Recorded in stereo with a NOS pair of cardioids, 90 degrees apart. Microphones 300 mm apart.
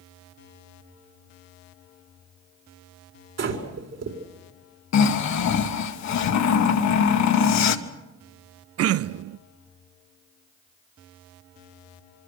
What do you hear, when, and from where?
3.4 s breathing: 55° right, 4.5 m
4.9 s snoring: 65° left, 1.8 m
8.8 s throat clearing: 55° right, 0.5 m